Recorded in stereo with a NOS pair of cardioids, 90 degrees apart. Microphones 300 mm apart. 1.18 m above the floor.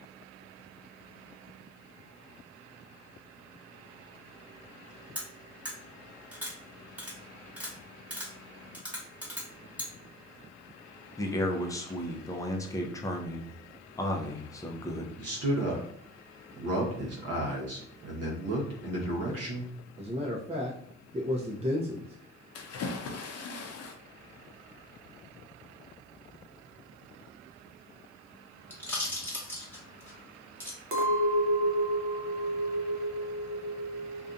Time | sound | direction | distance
5.2 | cutlery clinking | 5° right | 1.2 m
11.2 | a man speaking | 10° left | 0.5 m
15.2 | a man speaking | 55° right | 0.8 m
20.0 | a man speaking | 20° right | 0.5 m
22.6 | a splash | 60° left | 0.6 m
28.7 | a pop | 5° left | 1.1 m
30.9 | a clink | 45° right | 0.6 m